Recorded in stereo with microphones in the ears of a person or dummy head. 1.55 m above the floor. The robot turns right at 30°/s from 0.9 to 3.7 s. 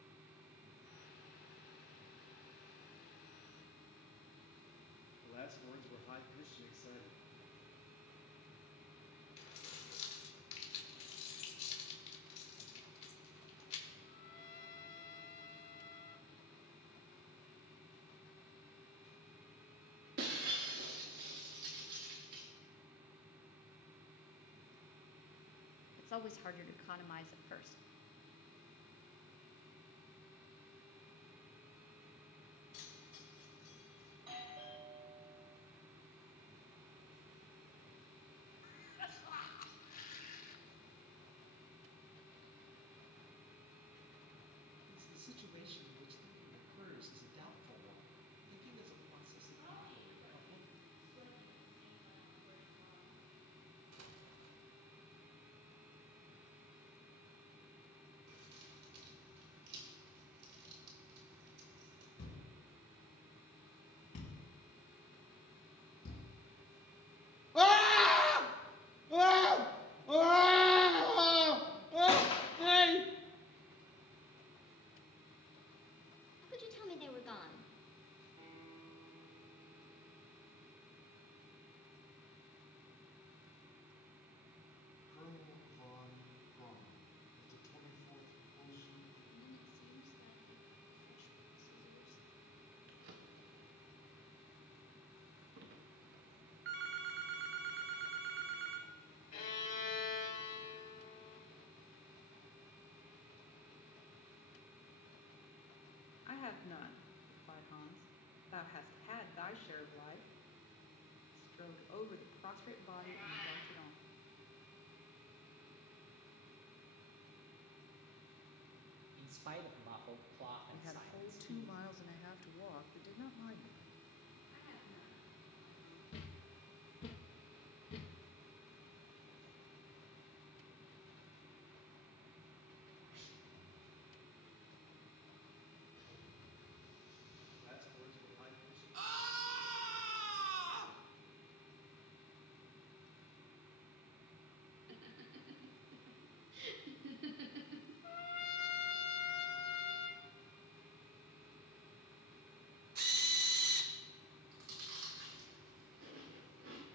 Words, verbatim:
The last words were high-pitched and excited. It's always harder to economize at first. The situation in which thinking occurs is a doubtful one. Thinking is a process of inquiry. Oh, thank you. It's going to be at the same time on the very top. Ah! Ah! Ah! Ah! Hey! How could you tell me they were gone? Colonel von Braun of the twenty-fourth Propulsion. And then it seems that the fresh scissors. I have none, replied Hans. Thou hast had thy share of life. He strode over the prostrate body and darted on. In spite of muffled cloth and silence, we had a whole two miles and a half to walk, but did not mind that. I have none, replied Hans. Last words were high-pitched. Ah!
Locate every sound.
5.2 s a man speaking: 35° left (ahead or behind), 0.8 m
9.4 s keys jangling: 30° left (ahead or behind), 1.9 m
14.0 s a trumpet: 40° left (ahead or behind), 0.8 m
20.2 s breaking glass: 50° right (ahead or behind), 1.4 m
26.0 s a woman speaking: 40° left (ahead or behind), 0.5 m
32.7 s keys jangling: 75° left (ahead or behind), 2.5 m
34.1 s a doorbell: 25° right (ahead or behind), 4.5 m
38.6 s a cough: 40° left (ahead or behind), 0.8 m
44.9 s a man speaking: 30° right (ahead or behind), 2.5 m
49.6 s a woman speaking: 30° right (ahead or behind), 2.5 m
53.9 s an explosion: 75° right (ahead or behind), 0.9 m
58.3 s keys jangling: 55° right (ahead or behind), 2 m
62.2 s a thud: 30° left (ahead or behind), 2 m
67.5 s a scream: centre (ahead or behind), 0.9 m
72.1 s a gunshot: 25° left (ahead or behind), 0.7 m
76.4 s a woman speaking: centre (ahead or behind), 1.3 m
78.4 s a guitar: 25° right (ahead or behind), 3 m
85.1 s a man speaking: 15° left (ahead or behind), 4 m
89.3 s a woman speaking: 85° left, 2 m
92.9 s a drawer: 50° right (ahead or behind), 1.0 m
96.7 s a phone ringing: 60° right (ahead or behind), 1.0 m
99.3 s a violin: 35° left (ahead or behind), 1.7 m
106.2 s a woman speaking: 30° left (ahead or behind), 0.8 m
112.9 s a cat meowing: centre (ahead or behind), 3 m
119.2 s a man speaking: 45° right (ahead or behind), 0.6 m
120.7 s a woman speaking: 60° left (ahead or behind), 0.7 m
124.5 s a woman speaking: 75° left (ahead or behind), 1.7 m
126.1 s a thud: 30° left (ahead or behind), 0.9 m
133.1 s breathing: 65° right (ahead or behind), 3 m
135.9 s an explosion: 35° right (ahead or behind), 3 m
137.5 s a man speaking: 10° right (ahead or behind), 5 m
138.9 s a scream: 75° right (ahead or behind), 1.4 m
144.9 s laughter: 60° right (ahead or behind), 1.0 m
148.0 s a trumpet: 45° left (ahead or behind), 1.7 m
152.9 s a drill: 45° right (ahead or behind), 0.7 m
154.5 s chewing: 70° right (ahead or behind), 2.5 m